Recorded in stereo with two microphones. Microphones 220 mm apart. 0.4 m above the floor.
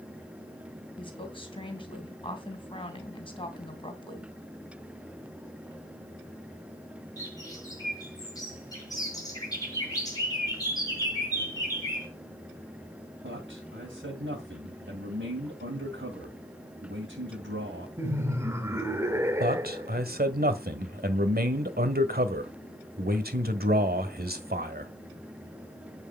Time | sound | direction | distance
1.0 | a woman speaking | 25° left (ahead or behind) | 2.5 m
7.2 | a bird | 15° left (ahead or behind) | 6 m
13.2 | a man speaking | 60° right (ahead or behind) | 2.5 m
18.0 | laughter | 15° right (ahead or behind) | 1.0 m
19.4 | a man speaking | 45° right (ahead or behind) | 1.4 m